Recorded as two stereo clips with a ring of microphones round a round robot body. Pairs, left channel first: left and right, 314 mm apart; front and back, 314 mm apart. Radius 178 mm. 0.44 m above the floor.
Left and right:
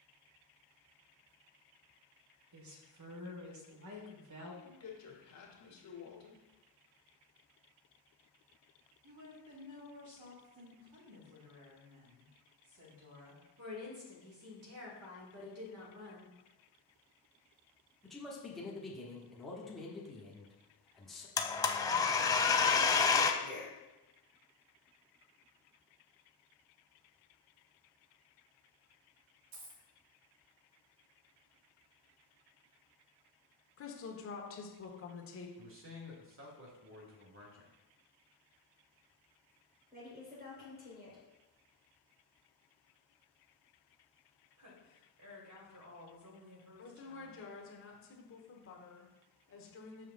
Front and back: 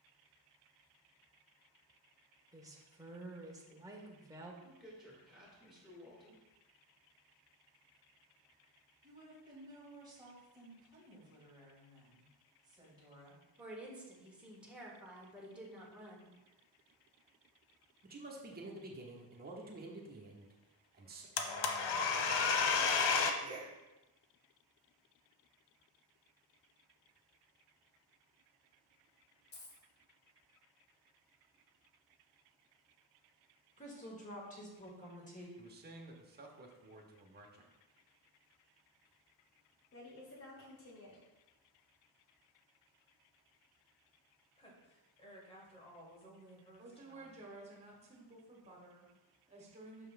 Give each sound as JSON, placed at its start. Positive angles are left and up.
{"t": 2.5, "sound": "a woman speaking", "azimuth_deg": -100, "distance_m": 1.3}
{"t": 4.6, "sound": "a man speaking", "azimuth_deg": 90, "distance_m": 1.8}
{"t": 9.0, "sound": "a woman speaking", "azimuth_deg": -105, "distance_m": 3.5}
{"t": 13.6, "sound": "a woman speaking", "azimuth_deg": -95, "distance_m": 1.9}
{"t": 18.0, "sound": "a man speaking", "azimuth_deg": 180, "distance_m": 1.1}
{"t": 21.4, "sound": "a blender", "azimuth_deg": 10, "distance_m": 0.6}
{"t": 23.4, "sound": "a man speaking", "azimuth_deg": -150, "distance_m": 1.8}
{"t": 29.5, "sound": "a dropped coin", "azimuth_deg": -60, "distance_m": 1.1}
{"t": 33.8, "sound": "a woman speaking", "azimuth_deg": 60, "distance_m": 1.3}
{"t": 35.6, "sound": "a man speaking", "azimuth_deg": -130, "distance_m": 1.2}
{"t": 39.9, "sound": "a woman speaking", "azimuth_deg": -35, "distance_m": 2.0}
{"t": 44.6, "sound": "a woman speaking", "azimuth_deg": -70, "distance_m": 2.0}
{"t": 46.8, "sound": "a woman speaking", "azimuth_deg": 120, "distance_m": 1.3}